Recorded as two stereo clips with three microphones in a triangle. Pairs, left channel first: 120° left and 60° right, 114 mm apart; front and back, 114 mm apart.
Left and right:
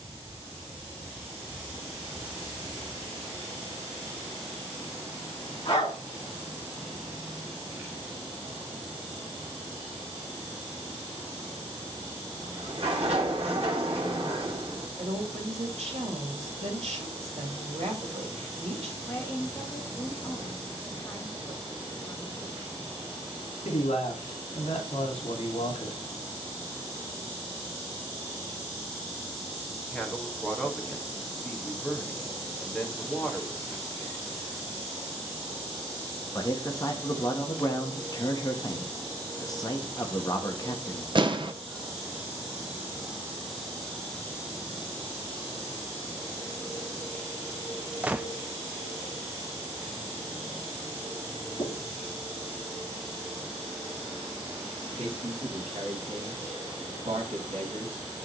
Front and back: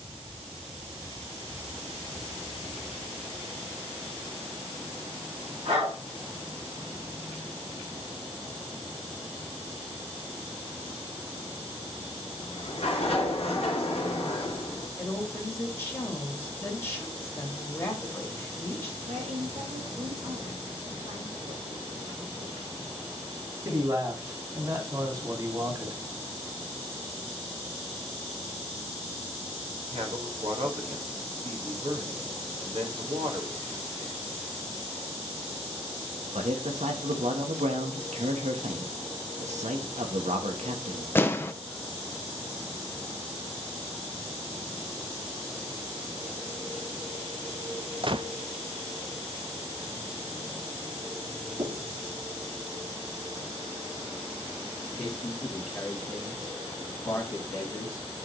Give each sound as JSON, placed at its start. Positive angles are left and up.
{"t": 5.7, "sound": "a dog barking", "azimuth_deg": 165, "distance_m": 6.0}
{"t": 12.4, "sound": "a sliding door", "azimuth_deg": -30, "distance_m": 2.0}
{"t": 15.0, "sound": "a woman speaking", "azimuth_deg": -70, "distance_m": 3.0}
{"t": 19.1, "sound": "a woman speaking", "azimuth_deg": -170, "distance_m": 2.5}
{"t": 23.6, "sound": "a man speaking", "azimuth_deg": 120, "distance_m": 2.0}
{"t": 29.9, "sound": "a man speaking", "azimuth_deg": -155, "distance_m": 1.7}
{"t": 36.3, "sound": "a man speaking", "azimuth_deg": 175, "distance_m": 1.0}
{"t": 41.1, "sound": "an explosion", "azimuth_deg": -65, "distance_m": 0.8}
{"t": 48.0, "sound": "a gunshot", "azimuth_deg": -135, "distance_m": 0.5}
{"t": 51.6, "sound": "writing", "azimuth_deg": 160, "distance_m": 5.5}
{"t": 55.0, "sound": "a man speaking", "azimuth_deg": -65, "distance_m": 2.5}